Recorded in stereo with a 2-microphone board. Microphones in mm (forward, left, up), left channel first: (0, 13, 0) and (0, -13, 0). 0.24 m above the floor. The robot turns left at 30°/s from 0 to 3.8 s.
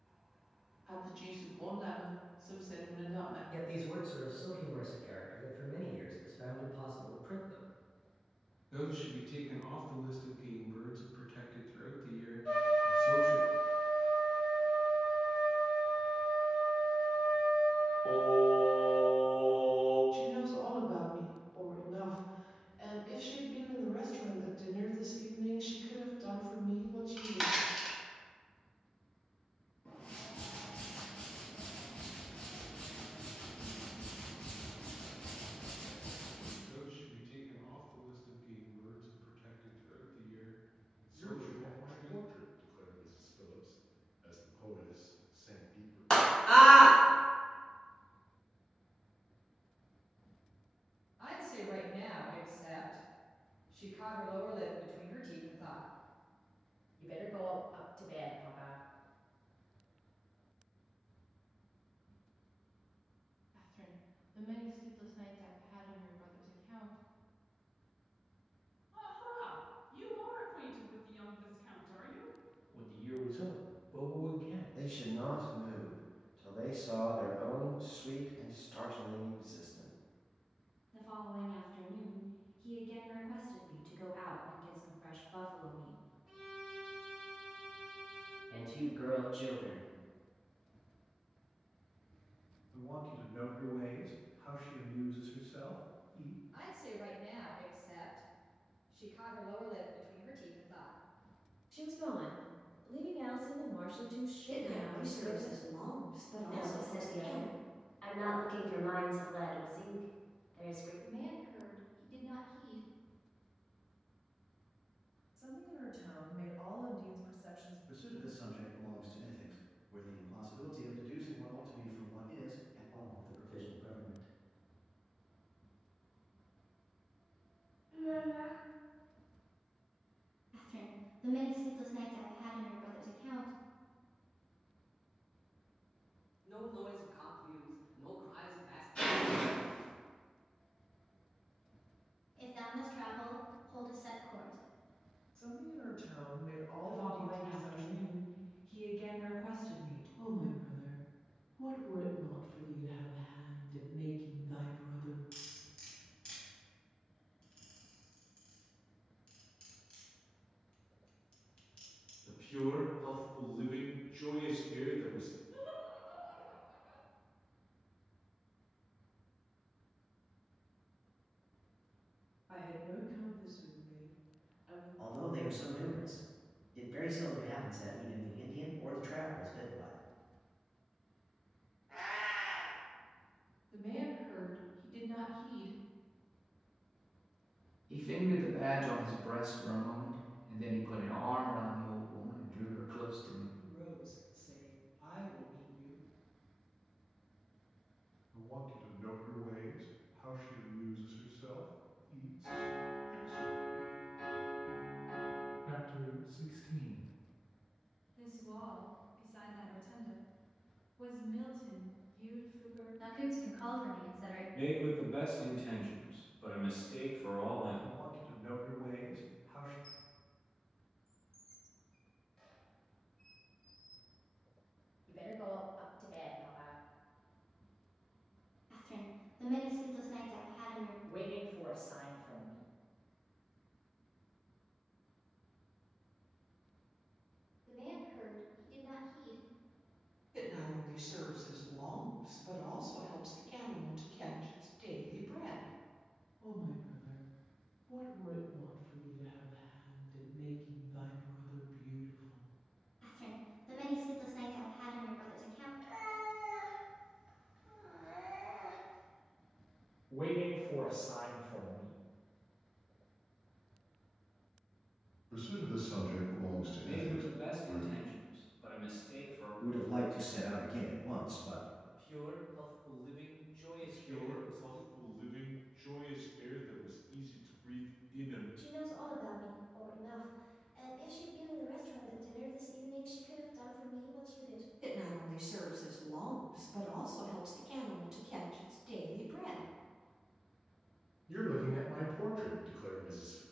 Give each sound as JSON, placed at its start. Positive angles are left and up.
{"t": 0.9, "sound": "a woman speaking", "side_deg": -20, "distance_m": 1.0}
{"t": 3.5, "sound": "a man speaking", "side_deg": 45, "distance_m": 1.8}
{"t": 8.7, "sound": "a man speaking", "side_deg": 10, "distance_m": 1.1}
{"t": 12.4, "sound": "a trumpet", "side_deg": 45, "distance_m": 1.2}
{"t": 18.1, "sound": "singing", "side_deg": -30, "distance_m": 1.0}
{"t": 20.1, "sound": "a woman speaking", "side_deg": 0, "distance_m": 1.5}
{"t": 26.8, "sound": "a crack", "side_deg": -5, "distance_m": 0.7}
{"t": 29.9, "sound": "a whoosh", "side_deg": 70, "distance_m": 0.7}
{"t": 36.6, "sound": "a man speaking", "side_deg": 25, "distance_m": 1.7}
{"t": 41.1, "sound": "a man speaking", "side_deg": -20, "distance_m": 1.0}
{"t": 46.1, "sound": "a scream", "side_deg": 25, "distance_m": 1.4}
{"t": 51.2, "sound": "a woman speaking", "side_deg": 15, "distance_m": 1.0}
{"t": 57.0, "sound": "a woman speaking", "side_deg": 30, "distance_m": 1.8}
{"t": 63.5, "sound": "a woman speaking", "side_deg": -30, "distance_m": 1.1}
{"t": 68.9, "sound": "a woman speaking", "side_deg": 10, "distance_m": 1.1}
{"t": 72.7, "sound": "a man speaking", "side_deg": 35, "distance_m": 1.1}
{"t": 74.8, "sound": "a man speaking", "side_deg": 25, "distance_m": 1.3}
{"t": 80.9, "sound": "a woman speaking", "side_deg": 35, "distance_m": 1.3}
{"t": 86.3, "sound": "a violin", "side_deg": -10, "distance_m": 1.6}
{"t": 88.5, "sound": "a man speaking", "side_deg": -10, "distance_m": 1.2}
{"t": 92.7, "sound": "a man speaking", "side_deg": 10, "distance_m": 1.1}
{"t": 96.5, "sound": "a woman speaking", "side_deg": -5, "distance_m": 1.0}
{"t": 101.7, "sound": "a woman speaking", "side_deg": 0, "distance_m": 0.9}
{"t": 104.5, "sound": "a woman speaking", "side_deg": 30, "distance_m": 1.5}
{"t": 106.5, "sound": "a woman speaking", "side_deg": 45, "distance_m": 1.7}
{"t": 111.0, "sound": "a woman speaking", "side_deg": 35, "distance_m": 1.9}
{"t": 115.4, "sound": "a woman speaking", "side_deg": -15, "distance_m": 0.9}
{"t": 117.9, "sound": "a man speaking", "side_deg": -15, "distance_m": 1.2}
{"t": 122.9, "sound": "a man speaking", "side_deg": 5, "distance_m": 1.5}
{"t": 127.9, "sound": "a child speaking", "side_deg": -35, "distance_m": 0.8}
{"t": 130.5, "sound": "a woman speaking", "side_deg": -30, "distance_m": 1.4}
{"t": 136.4, "sound": "a man speaking", "side_deg": 30, "distance_m": 1.7}
{"t": 138.9, "sound": "a zipper", "side_deg": 45, "distance_m": 1.6}
{"t": 142.4, "sound": "a woman speaking", "side_deg": 25, "distance_m": 1.9}
{"t": 145.3, "sound": "a woman speaking", "side_deg": 35, "distance_m": 1.7}
{"t": 146.8, "sound": "a woman speaking", "side_deg": 20, "distance_m": 1.4}
{"t": 150.2, "sound": "a woman speaking", "side_deg": 45, "distance_m": 1.8}
{"t": 155.3, "sound": "cutlery clinking", "side_deg": 40, "distance_m": 0.6}
{"t": 162.2, "sound": "a man speaking", "side_deg": 40, "distance_m": 1.5}
{"t": 165.5, "sound": "laughter", "side_deg": -5, "distance_m": 1.3}
{"t": 172.5, "sound": "a woman speaking", "side_deg": -25, "distance_m": 1.4}
{"t": 175.0, "sound": "a man speaking", "side_deg": -10, "distance_m": 1.4}
{"t": 181.9, "sound": "a cat meowing", "side_deg": -5, "distance_m": 0.9}
{"t": 183.7, "sound": "a woman speaking", "side_deg": 25, "distance_m": 1.7}
{"t": 187.9, "sound": "a man speaking", "side_deg": -25, "distance_m": 1.4}
{"t": 193.5, "sound": "a woman speaking", "side_deg": 20, "distance_m": 1.8}
{"t": 198.3, "sound": "a man speaking", "side_deg": -25, "distance_m": 1.3}
{"t": 202.4, "sound": "a piano", "side_deg": 30, "distance_m": 1.7}
{"t": 205.7, "sound": "a man speaking", "side_deg": 35, "distance_m": 1.9}
{"t": 208.2, "sound": "a woman speaking", "side_deg": 40, "distance_m": 1.6}
{"t": 213.0, "sound": "a woman speaking", "side_deg": -15, "distance_m": 1.1}
{"t": 214.5, "sound": "a man speaking", "side_deg": 35, "distance_m": 1.2}
{"t": 217.8, "sound": "a man speaking", "side_deg": 5, "distance_m": 1.3}
{"t": 219.8, "sound": "a squeak", "side_deg": 20, "distance_m": 0.8}
{"t": 225.1, "sound": "a woman speaking", "side_deg": 25, "distance_m": 1.2}
{"t": 228.7, "sound": "a woman speaking", "side_deg": 20, "distance_m": 1.2}
{"t": 231.1, "sound": "a man speaking", "side_deg": 25, "distance_m": 1.6}
{"t": 237.7, "sound": "a woman speaking", "side_deg": 0, "distance_m": 1.3}
{"t": 240.3, "sound": "a woman speaking", "side_deg": -30, "distance_m": 1.1}
{"t": 246.4, "sound": "a woman speaking", "side_deg": 40, "distance_m": 1.8}
{"t": 253.0, "sound": "a woman speaking", "side_deg": 20, "distance_m": 1.4}
{"t": 255.8, "sound": "a cat meowing", "side_deg": -50, "distance_m": 0.9}
{"t": 260.1, "sound": "a man speaking", "side_deg": 20, "distance_m": 1.5}
{"t": 265.3, "sound": "a man speaking", "side_deg": 30, "distance_m": 1.3}
{"t": 266.8, "sound": "a man speaking", "side_deg": 30, "distance_m": 1.1}
{"t": 269.6, "sound": "a man speaking", "side_deg": 15, "distance_m": 1.0}
{"t": 271.9, "sound": "a man speaking", "side_deg": 30, "distance_m": 1.3}
{"t": 273.8, "sound": "a man speaking", "side_deg": -20, "distance_m": 1.0}
{"t": 278.6, "sound": "a woman speaking", "side_deg": 35, "distance_m": 1.9}
{"t": 284.8, "sound": "a woman speaking", "side_deg": -30, "distance_m": 1.2}
{"t": 291.3, "sound": "a man speaking", "side_deg": -20, "distance_m": 1.1}